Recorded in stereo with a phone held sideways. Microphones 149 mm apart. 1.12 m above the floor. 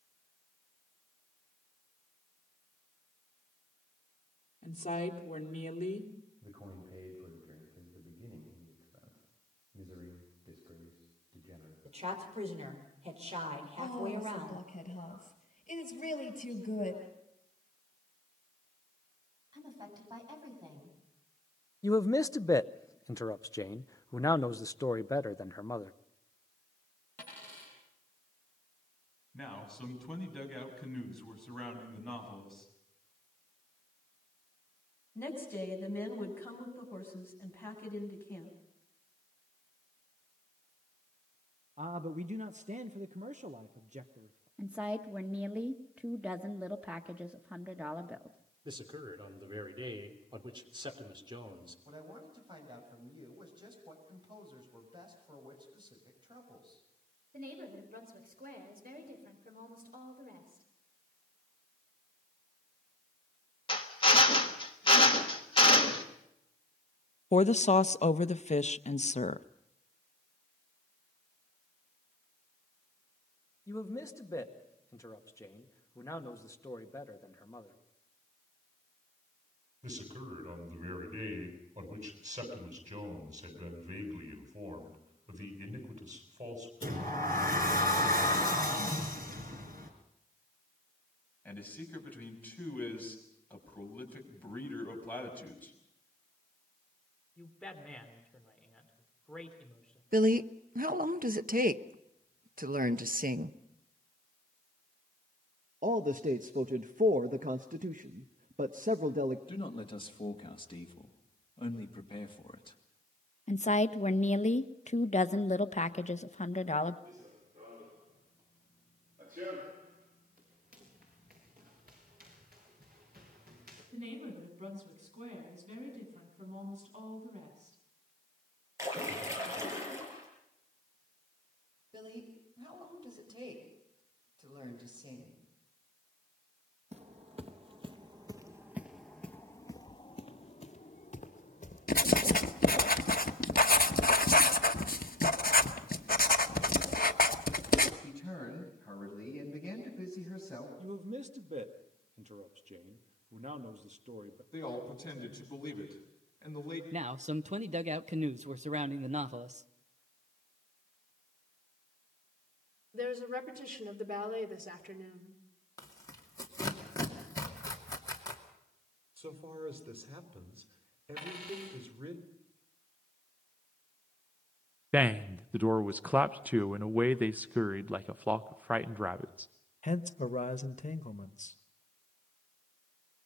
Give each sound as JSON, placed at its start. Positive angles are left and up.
{"t": 4.6, "sound": "a woman speaking", "side_deg": 55, "distance_m": 3.0}
{"t": 6.4, "sound": "a man speaking", "side_deg": -25, "distance_m": 5.0}
{"t": 11.8, "sound": "a woman speaking", "side_deg": -45, "distance_m": 5.5}
{"t": 13.8, "sound": "a woman speaking", "side_deg": 60, "distance_m": 7.0}
{"t": 19.5, "sound": "a woman speaking", "side_deg": -25, "distance_m": 7.5}
{"t": 21.8, "sound": "a man speaking", "side_deg": 25, "distance_m": 0.6}
{"t": 27.2, "sound": "a dropped coin", "side_deg": 10, "distance_m": 9.0}
{"t": 29.3, "sound": "a man speaking", "side_deg": 5, "distance_m": 6.5}
{"t": 35.1, "sound": "a woman speaking", "side_deg": 15, "distance_m": 7.0}
{"t": 41.8, "sound": "a man speaking", "side_deg": -55, "distance_m": 1.0}
{"t": 44.6, "sound": "a woman speaking", "side_deg": -10, "distance_m": 1.0}
{"t": 48.6, "sound": "a man speaking", "side_deg": -30, "distance_m": 3.0}
{"t": 51.9, "sound": "a man speaking", "side_deg": -30, "distance_m": 6.5}
{"t": 57.3, "sound": "a woman speaking", "side_deg": -75, "distance_m": 4.5}
{"t": 63.7, "sound": "a drill", "side_deg": 35, "distance_m": 1.7}
{"t": 67.3, "sound": "a woman speaking", "side_deg": 50, "distance_m": 0.6}
{"t": 73.7, "sound": "a man speaking", "side_deg": 20, "distance_m": 2.0}
{"t": 79.8, "sound": "a man speaking", "side_deg": -55, "distance_m": 7.0}
{"t": 86.8, "sound": "a sliding door", "side_deg": -70, "distance_m": 3.5}
{"t": 91.5, "sound": "a man speaking", "side_deg": 15, "distance_m": 6.0}
{"t": 97.4, "sound": "a man speaking", "side_deg": 5, "distance_m": 3.0}
{"t": 100.1, "sound": "a woman speaking", "side_deg": -70, "distance_m": 0.9}
{"t": 105.8, "sound": "a man speaking", "side_deg": -60, "distance_m": 0.9}
{"t": 109.5, "sound": "a man speaking", "side_deg": 35, "distance_m": 2.5}
{"t": 113.5, "sound": "a woman speaking", "side_deg": 50, "distance_m": 1.1}
{"t": 117.0, "sound": "running footsteps", "side_deg": -55, "distance_m": 7.5}
{"t": 123.9, "sound": "a woman speaking", "side_deg": -50, "distance_m": 8.0}
{"t": 128.8, "sound": "a splash", "side_deg": -20, "distance_m": 5.0}
{"t": 131.9, "sound": "a woman speaking", "side_deg": -30, "distance_m": 6.5}
{"t": 136.9, "sound": "footsteps", "side_deg": -50, "distance_m": 2.0}
{"t": 141.9, "sound": "writing", "side_deg": 80, "distance_m": 1.1}
{"t": 148.0, "sound": "a man speaking", "side_deg": 5, "distance_m": 7.5}
{"t": 150.8, "sound": "a man speaking", "side_deg": -50, "distance_m": 1.5}
{"t": 154.5, "sound": "a man speaking", "side_deg": 30, "distance_m": 6.5}
{"t": 156.9, "sound": "a man speaking", "side_deg": -50, "distance_m": 0.8}
{"t": 162.9, "sound": "a woman speaking", "side_deg": -70, "distance_m": 3.0}
{"t": 165.8, "sound": "tearing paper", "side_deg": 25, "distance_m": 2.5}
{"t": 169.2, "sound": "a man speaking", "side_deg": -40, "distance_m": 3.5}
{"t": 171.2, "sound": "a dropped coin", "side_deg": -85, "distance_m": 9.5}
{"t": 174.9, "sound": "a man speaking", "side_deg": -10, "distance_m": 0.6}
{"t": 179.8, "sound": "a man speaking", "side_deg": 55, "distance_m": 1.1}